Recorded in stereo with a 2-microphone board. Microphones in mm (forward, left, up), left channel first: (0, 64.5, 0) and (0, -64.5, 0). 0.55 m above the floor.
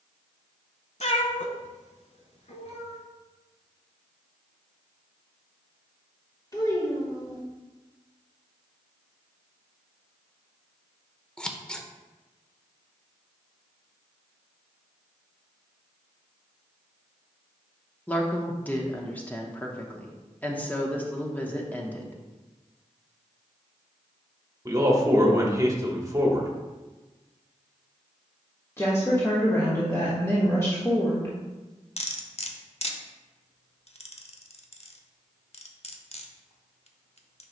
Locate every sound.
1.0 s a cat meowing: 60° left (ahead or behind), 0.7 m; by 3.0 s 55° left (ahead or behind), 1.7 m
6.5 s a child speaking: 30° left (ahead or behind), 1.7 m
11.4 s scissors: 5° left (ahead or behind), 0.6 m
18.1 s a woman speaking: 15° left (ahead or behind), 0.9 m
24.6 s a man speaking: 25° right (ahead or behind), 1.2 m
28.8 s a woman speaking: 20° left (ahead or behind), 1.4 m
32.0 s cutlery clinking: 55° left (ahead or behind), 0.8 m